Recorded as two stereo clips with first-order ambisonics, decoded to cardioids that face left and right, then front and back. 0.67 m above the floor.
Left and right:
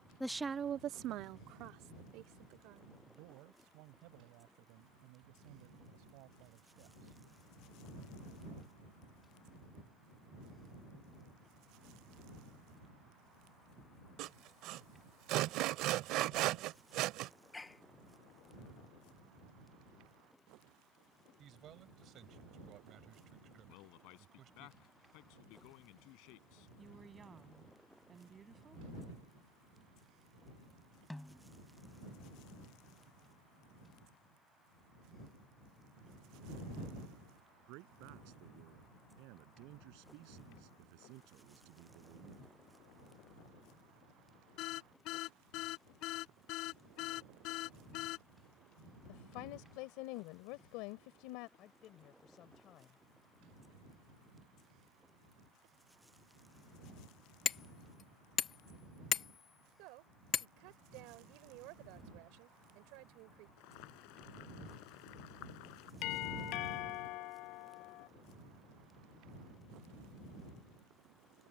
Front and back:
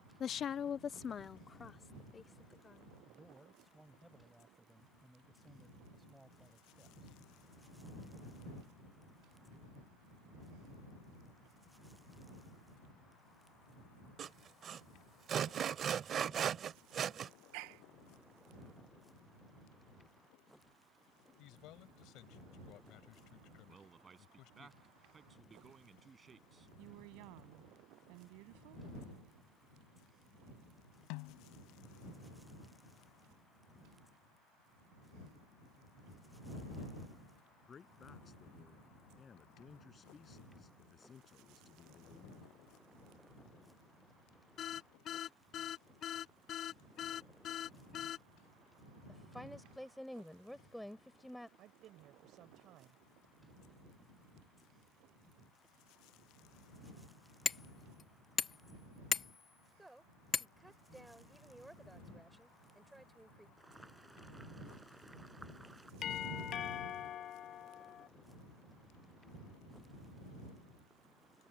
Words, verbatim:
The shadow of a smile crossed the face of the garden. The door swung heavily after them, and they descended with a small flight of steps. These violent dissensions brought matters to extremity. Well, if I speak back, pipes will be going in two shapes. You were young and beautiful? Great bats they were, and a dangerous species if Jacinto was to be believed. The finest place in England, worth going fifty miles. I've been here for some time. So, he cut down even the Orthodox ration and tried to increase.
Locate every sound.
0.2 s a woman speaking: 15° left; by 3.0 s 75° right
3.1 s a man speaking: 95° right
14.2 s sawing: 120° right
17.5 s a dog barking: 165° left
21.4 s a man speaking: 35° right
23.7 s a man speaking: 110° left
26.8 s a woman speaking: 165° right
31.1 s a snare drum: 5° left
37.7 s a man speaking: 70° right
44.6 s an alarm: 55° left
49.1 s a woman speaking: 90° left
51.6 s a man speaking: 135° left
57.5 s hammering: 55° left
59.8 s a woman speaking: 95° right
63.6 s boiling: 95° left
66.0 s a doorbell: 55° left